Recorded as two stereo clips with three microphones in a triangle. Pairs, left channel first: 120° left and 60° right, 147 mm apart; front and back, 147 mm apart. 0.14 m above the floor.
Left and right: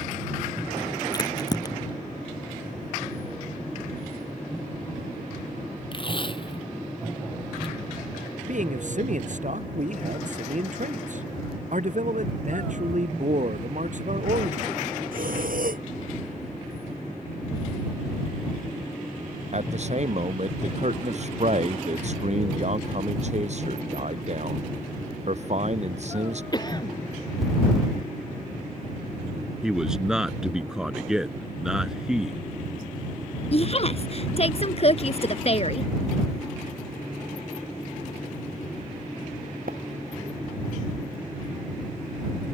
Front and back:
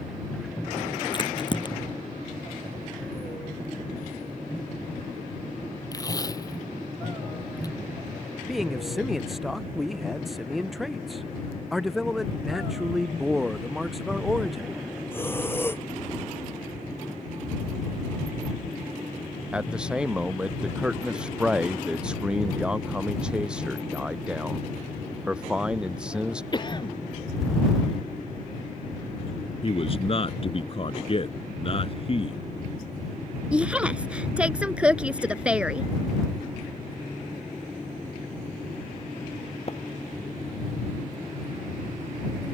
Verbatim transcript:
Being of simian stock, we have simian traits. Our development naturally bore the marks of our origin. At the same moment, the curtain of spray that screened the oncoming chaser died down. Her fine and sinister... He was not to be caught again. Not he. Yes! Take some cookies to the ferry.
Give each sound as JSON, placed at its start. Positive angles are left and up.
{"t": 1.1, "sound": "a crack", "azimuth_deg": 60}
{"t": 5.9, "sound": "tape being pulled", "azimuth_deg": 65}
{"t": 8.5, "sound": "a man speaking", "azimuth_deg": -90}
{"t": 15.1, "sound": "breathing", "azimuth_deg": -75}
{"t": 19.5, "sound": "a man speaking", "azimuth_deg": -95}
{"t": 26.5, "sound": "a cough", "azimuth_deg": 60}
{"t": 29.6, "sound": "a man speaking", "azimuth_deg": 25}
{"t": 33.5, "sound": "a woman speaking", "azimuth_deg": 100}
{"t": 39.7, "sound": "a splash", "azimuth_deg": -45}